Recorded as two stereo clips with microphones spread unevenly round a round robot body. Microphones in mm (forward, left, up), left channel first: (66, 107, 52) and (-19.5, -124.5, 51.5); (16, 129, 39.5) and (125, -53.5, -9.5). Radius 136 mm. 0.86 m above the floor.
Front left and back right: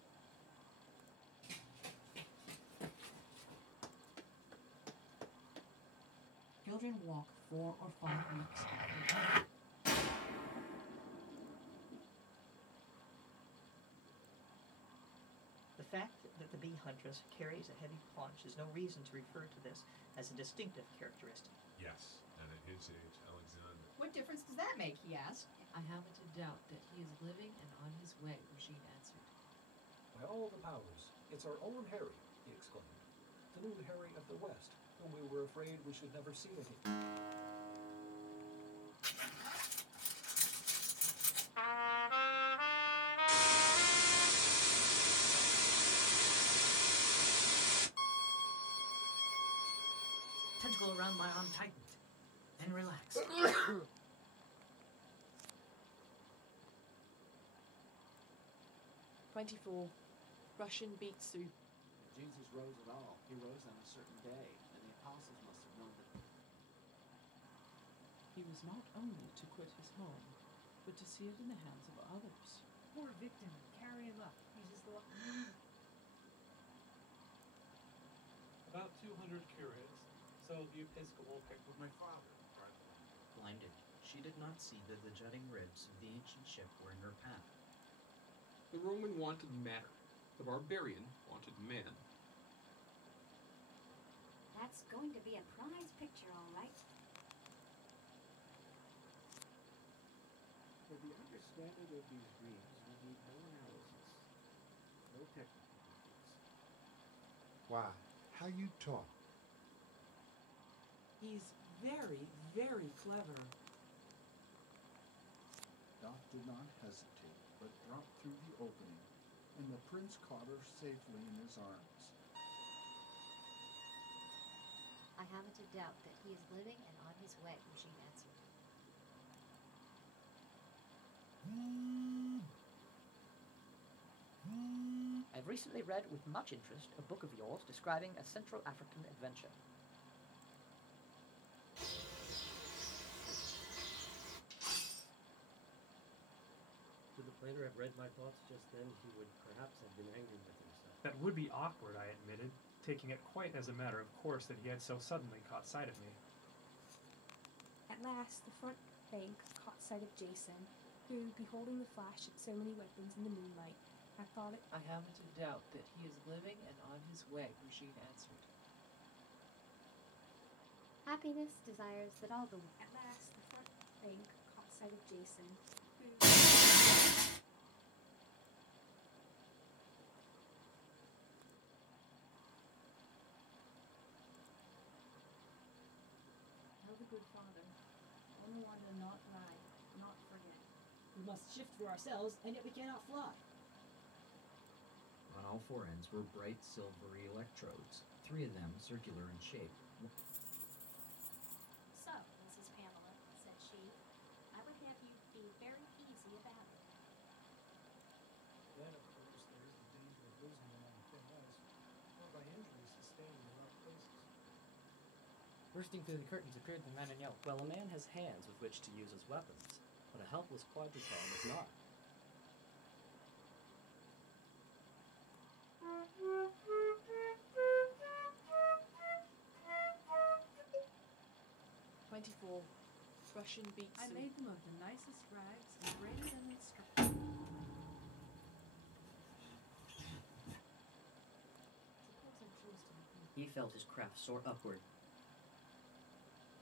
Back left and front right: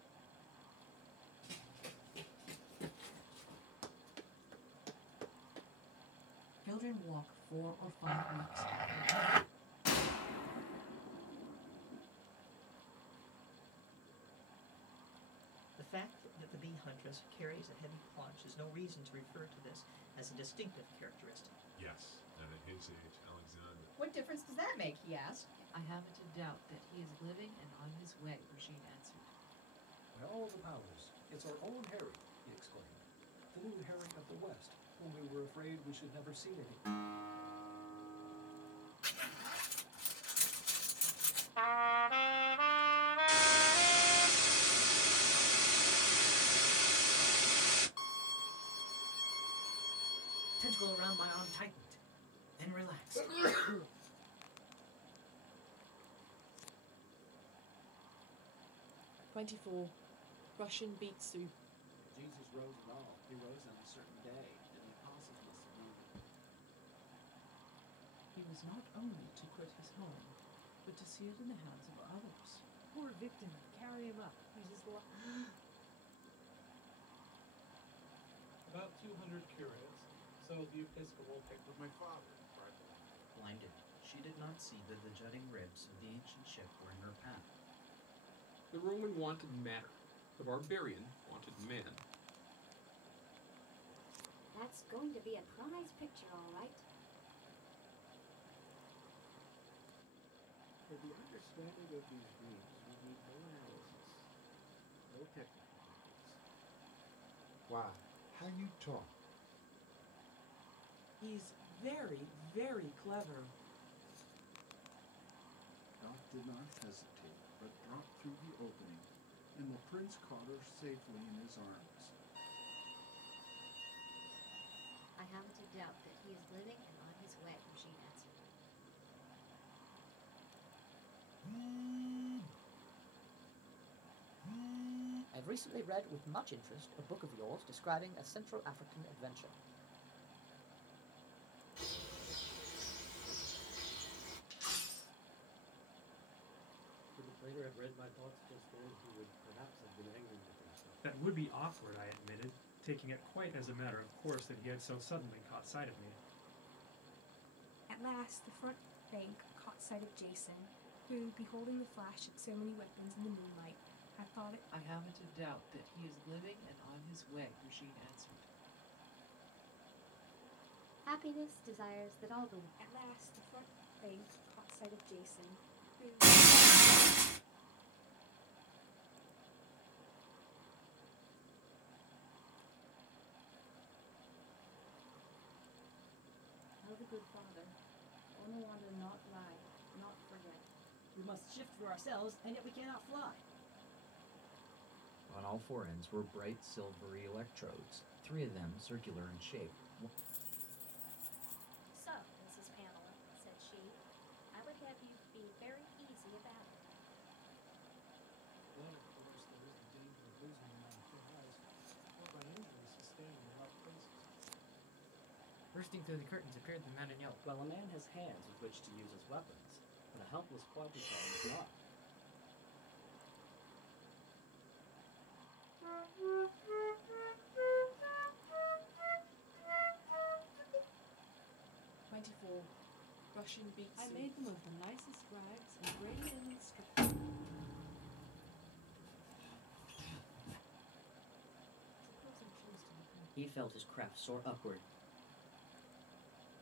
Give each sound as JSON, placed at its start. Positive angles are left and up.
{"t": 1.4, "sound": "running footsteps", "azimuth_deg": -140, "distance_m": 1.0}
{"t": 3.8, "sound": "running footsteps", "azimuth_deg": 0, "distance_m": 1.1}
{"t": 6.6, "sound": "a woman speaking", "azimuth_deg": 95, "distance_m": 1.4}
{"t": 8.1, "sound": "a zipper", "azimuth_deg": 45, "distance_m": 1.2}
{"t": 9.8, "sound": "a gunshot", "azimuth_deg": 130, "distance_m": 0.5}
{"t": 15.8, "sound": "a man speaking", "azimuth_deg": 155, "distance_m": 1.1}
{"t": 21.8, "sound": "a man speaking", "azimuth_deg": 120, "distance_m": 1.9}
{"t": 24.0, "sound": "a woman speaking", "azimuth_deg": 85, "distance_m": 1.2}
{"t": 25.7, "sound": "a woman speaking", "azimuth_deg": 115, "distance_m": 1.8}
{"t": 30.1, "sound": "a man speaking", "azimuth_deg": 170, "distance_m": 1.7}
{"t": 36.9, "sound": "a guitar", "azimuth_deg": -120, "distance_m": 0.6}
{"t": 39.0, "sound": "a zipper", "azimuth_deg": 120, "distance_m": 1.8}
{"t": 41.6, "sound": "a trumpet", "azimuth_deg": 50, "distance_m": 1.3}
{"t": 43.3, "sound": "a hiss", "azimuth_deg": 110, "distance_m": 1.7}
{"t": 48.0, "sound": "a violin", "azimuth_deg": 115, "distance_m": 0.7}
{"t": 50.6, "sound": "a man speaking", "azimuth_deg": 95, "distance_m": 1.4}
{"t": 53.1, "sound": "a sneeze", "azimuth_deg": 160, "distance_m": 0.6}
{"t": 59.3, "sound": "a woman speaking", "azimuth_deg": -15, "distance_m": 0.5}
{"t": 62.0, "sound": "a woman speaking", "azimuth_deg": 160, "distance_m": 0.9}
{"t": 66.1, "sound": "an explosion", "azimuth_deg": -130, "distance_m": 0.6}
{"t": 68.4, "sound": "a woman speaking", "azimuth_deg": 125, "distance_m": 0.6}
{"t": 72.9, "sound": "a woman speaking", "azimuth_deg": 20, "distance_m": 1.0}
{"t": 75.1, "sound": "a gasp", "azimuth_deg": -160, "distance_m": 0.7}
{"t": 78.7, "sound": "a man speaking", "azimuth_deg": 155, "distance_m": 1.6}
{"t": 81.7, "sound": "a man speaking", "azimuth_deg": 110, "distance_m": 1.5}
{"t": 83.3, "sound": "a man speaking", "azimuth_deg": 100, "distance_m": 1.2}
{"t": 88.7, "sound": "a man speaking", "azimuth_deg": 100, "distance_m": 1.1}
{"t": 94.5, "sound": "a woman speaking", "azimuth_deg": 115, "distance_m": 1.6}
{"t": 100.9, "sound": "a man speaking", "azimuth_deg": 105, "distance_m": 1.1}
{"t": 107.7, "sound": "a man speaking", "azimuth_deg": -170, "distance_m": 0.6}
{"t": 111.2, "sound": "a woman speaking", "azimuth_deg": 90, "distance_m": 1.1}
{"t": 116.0, "sound": "a man speaking", "azimuth_deg": 135, "distance_m": 0.9}
{"t": 122.3, "sound": "a violin", "azimuth_deg": 165, "distance_m": 1.6}
{"t": 125.2, "sound": "a woman speaking", "azimuth_deg": 175, "distance_m": 0.9}
{"t": 131.4, "sound": "a phone buzzing", "azimuth_deg": 180, "distance_m": 0.9}
{"t": 135.3, "sound": "a man speaking", "azimuth_deg": -15, "distance_m": 0.5}
{"t": 141.8, "sound": "a bird", "azimuth_deg": 160, "distance_m": 1.4}
{"t": 144.5, "sound": "a dropped coin", "azimuth_deg": 145, "distance_m": 0.9}
{"t": 147.2, "sound": "a man speaking", "azimuth_deg": -125, "distance_m": 0.6}
{"t": 151.0, "sound": "a man speaking", "azimuth_deg": 135, "distance_m": 0.8}
{"t": 157.9, "sound": "a woman speaking", "azimuth_deg": 145, "distance_m": 0.6}
{"t": 164.7, "sound": "a woman speaking", "azimuth_deg": 175, "distance_m": 1.7}
{"t": 171.1, "sound": "a woman speaking", "azimuth_deg": -10, "distance_m": 0.6}
{"t": 172.8, "sound": "a woman speaking", "azimuth_deg": 60, "distance_m": 1.1}
{"t": 176.2, "sound": "breaking glass", "azimuth_deg": 40, "distance_m": 0.7}
{"t": 186.8, "sound": "a woman speaking", "azimuth_deg": 105, "distance_m": 1.6}
{"t": 191.2, "sound": "a man speaking", "azimuth_deg": -175, "distance_m": 1.3}
{"t": 195.3, "sound": "a man speaking", "azimuth_deg": 20, "distance_m": 0.7}
{"t": 200.2, "sound": "keys jangling", "azimuth_deg": 150, "distance_m": 0.6}
{"t": 201.9, "sound": "a woman speaking", "azimuth_deg": 90, "distance_m": 1.1}
{"t": 208.7, "sound": "a man speaking", "azimuth_deg": 120, "distance_m": 2.0}
{"t": 215.7, "sound": "a man speaking", "azimuth_deg": 135, "distance_m": 0.5}
{"t": 217.4, "sound": "a man speaking", "azimuth_deg": -170, "distance_m": 0.5}
{"t": 220.9, "sound": "breathing", "azimuth_deg": 55, "distance_m": 1.1}
{"t": 225.8, "sound": "a flute", "azimuth_deg": 160, "distance_m": 1.3}
{"t": 230.7, "sound": "a cowbell", "azimuth_deg": 135, "distance_m": 1.4}
{"t": 232.1, "sound": "a woman speaking", "azimuth_deg": 155, "distance_m": 0.9}
{"t": 234.0, "sound": "a woman speaking", "azimuth_deg": 50, "distance_m": 1.0}
{"t": 235.8, "sound": "a door slam", "azimuth_deg": 110, "distance_m": 1.6}
{"t": 242.0, "sound": "a woman speaking", "azimuth_deg": 150, "distance_m": 1.6}
{"t": 243.4, "sound": "a man speaking", "azimuth_deg": 60, "distance_m": 0.8}